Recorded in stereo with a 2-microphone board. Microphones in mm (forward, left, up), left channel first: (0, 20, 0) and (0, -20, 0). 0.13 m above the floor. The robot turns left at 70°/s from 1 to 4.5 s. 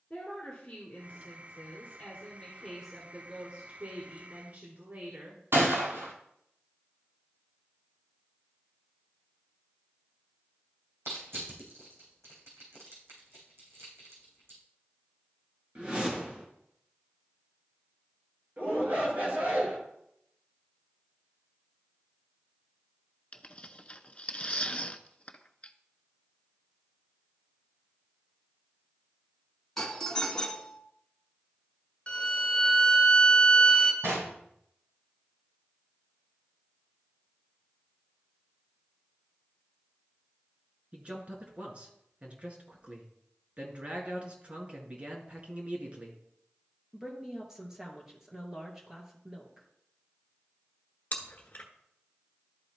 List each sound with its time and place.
0.1 s a woman speaking: 150° left, 1.6 m; by 5.4 s 95° right, 1.6 m
5.5 s a gunshot: 75° right (ahead or behind), 1.5 m
11.1 s crushing: 80° right, 3.5 m
15.8 s a whoosh: 30° right (ahead or behind), 2 m
18.6 s a shout: 50° right (ahead or behind), 2.5 m
23.3 s tearing paper: 30° left (ahead or behind), 0.6 m
29.8 s a doorbell: 10° left (ahead or behind), 1.6 m
32.1 s a violin: 25° left (ahead or behind), 1.0 m
34.0 s knocking: 75° right (ahead or behind), 4.5 m
40.9 s a man speaking: 30° right (ahead or behind), 1.8 m
46.9 s a woman speaking: 10° right (ahead or behind), 2 m
51.1 s chewing: 40° left (ahead or behind), 1.2 m